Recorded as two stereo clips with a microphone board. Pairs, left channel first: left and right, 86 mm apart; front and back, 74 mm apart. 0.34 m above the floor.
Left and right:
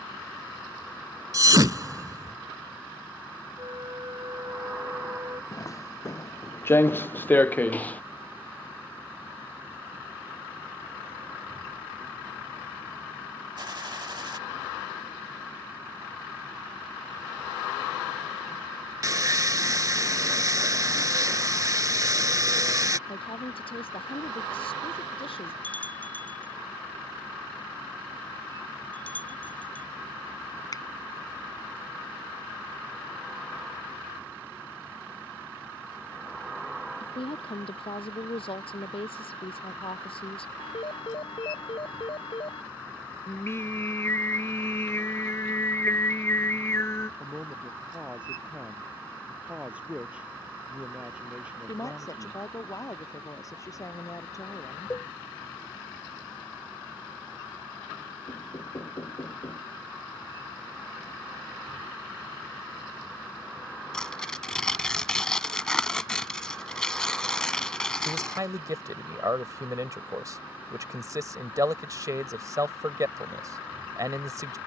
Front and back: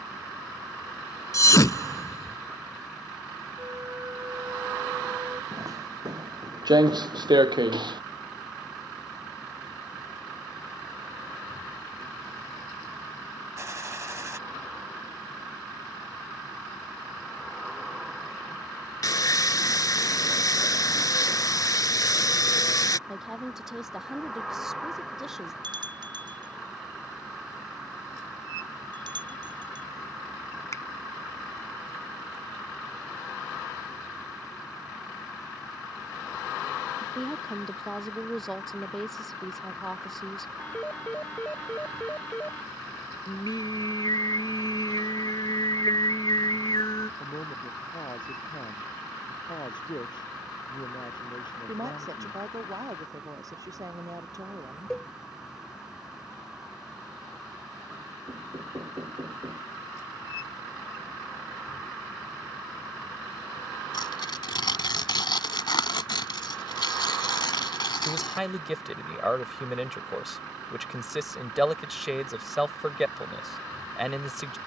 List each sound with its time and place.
1.3 s a thud: 45° right
3.6 s a flute: 130° right
5.5 s footsteps: 140° left; by 8.0 s 165° left
13.6 s a gunshot: 125° right
19.0 s sawing: 40° right
23.1 s a woman speaking: 95° left
25.6 s a bell: 165° left
30.7 s a finger snap: 50° left
37.0 s a woman speaking: 90° left
40.6 s a phone ringing: 70° left
43.3 s singing: 25° left
47.2 s a man speaking: 15° right
51.7 s a woman speaking: 140° left
54.9 s a cowbell: 80° left
58.3 s knocking: 135° left
63.9 s tearing paper: 10° left
68.0 s a man speaking: 95° right